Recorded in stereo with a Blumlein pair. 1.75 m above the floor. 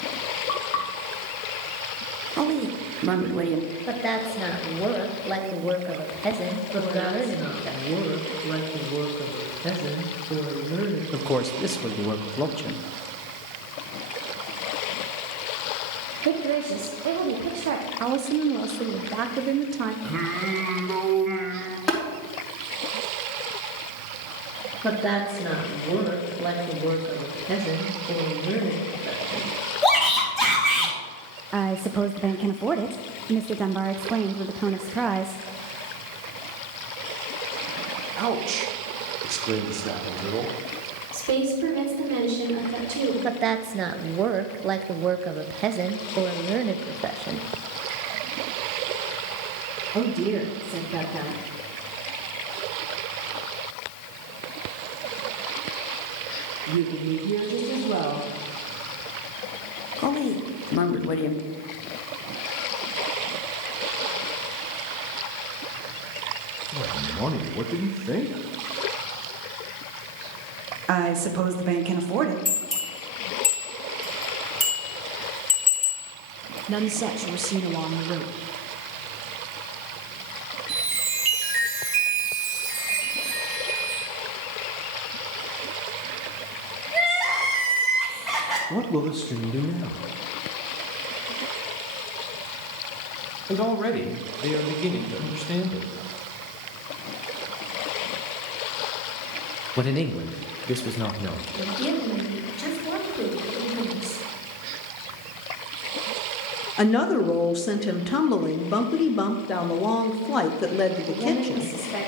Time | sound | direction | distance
0.5 | knocking | 55° left | 1.2 m
2.4 | a woman speaking | 25° right | 1.3 m
3.9 | a woman speaking | 5° left | 1.7 m
6.7 | a woman speaking | 10° right | 1.9 m
11.1 | a man speaking | 10° left | 1.0 m
16.2 | a woman speaking | 60° right | 0.9 m
18.0 | a woman speaking | 30° right | 1.0 m
20.0 | singing | 15° right | 1.4 m
21.9 | tapping | 15° left | 3.5 m
24.8 | a woman speaking | straight ahead | 2.5 m
29.8 | a shout | 15° left | 3.5 m
31.5 | a woman speaking | 15° right | 0.5 m
38.2 | a man speaking | 35° right | 1.5 m
41.1 | a woman speaking | 60° right | 2.5 m
43.2 | a woman speaking | 30° right | 0.7 m
49.9 | a woman speaking | 25° right | 2 m
56.7 | a woman speaking | 70° right | 2 m
60.0 | a woman speaking | 45° left | 1.1 m
66.7 | a man speaking | 10° left | 1.0 m
70.9 | a woman speaking | 40° right | 1.4 m
72.5 | a bell | 15° left | 3.5 m
76.7 | a woman speaking | 30° right | 1.0 m
80.7 | a chime | 35° right | 2.5 m
86.9 | crying | 5° left | 3.5 m
88.7 | a man speaking | 10° left | 1.0 m
93.5 | a man speaking | 15° left | 1.6 m
99.8 | a man speaking | 10° left | 0.8 m
101.5 | a woman speaking | 15° left | 4 m
106.8 | a woman speaking | 25° left | 1.2 m
111.1 | a woman speaking | 10° left | 2.5 m